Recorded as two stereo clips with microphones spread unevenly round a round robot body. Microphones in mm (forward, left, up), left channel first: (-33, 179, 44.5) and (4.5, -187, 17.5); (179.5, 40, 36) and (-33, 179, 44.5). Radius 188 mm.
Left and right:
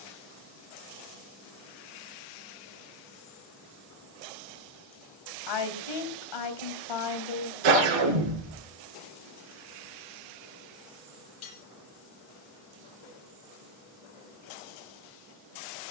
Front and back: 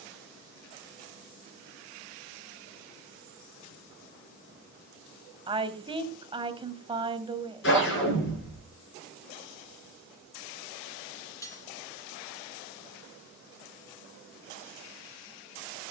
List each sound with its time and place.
5.5 s a woman speaking: 75° left, 2 m
7.6 s a whoosh: 90° right, 4.5 m
11.4 s cutlery clinking: 45° left, 7 m